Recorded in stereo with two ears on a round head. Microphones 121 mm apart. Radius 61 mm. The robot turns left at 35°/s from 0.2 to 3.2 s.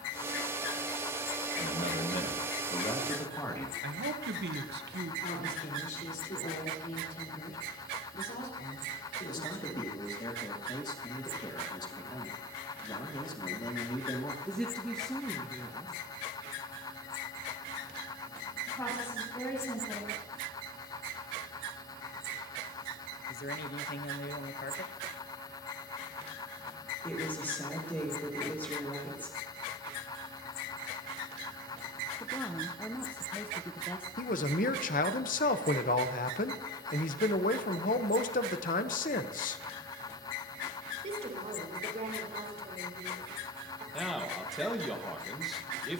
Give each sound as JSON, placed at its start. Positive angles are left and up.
{"t": 1.6, "sound": "a man speaking", "azimuth_deg": 75, "distance_m": 2.5}
{"t": 3.8, "sound": "a man speaking", "side_deg": -80, "distance_m": 1.1}
{"t": 5.2, "sound": "a woman speaking", "side_deg": 60, "distance_m": 4.0}
{"t": 9.3, "sound": "a man speaking", "side_deg": 30, "distance_m": 2.5}
{"t": 14.4, "sound": "a woman speaking", "side_deg": 10, "distance_m": 2.0}
{"t": 18.7, "sound": "a woman speaking", "side_deg": 20, "distance_m": 7.0}
{"t": 23.3, "sound": "a man speaking", "side_deg": 70, "distance_m": 0.9}
{"t": 27.0, "sound": "a woman speaking", "side_deg": 15, "distance_m": 2.5}
{"t": 32.2, "sound": "a woman speaking", "side_deg": 10, "distance_m": 0.8}
{"t": 34.2, "sound": "a man speaking", "side_deg": 60, "distance_m": 0.9}
{"t": 41.0, "sound": "a woman speaking", "side_deg": -55, "distance_m": 4.0}
{"t": 43.9, "sound": "a man speaking", "side_deg": 0, "distance_m": 1.5}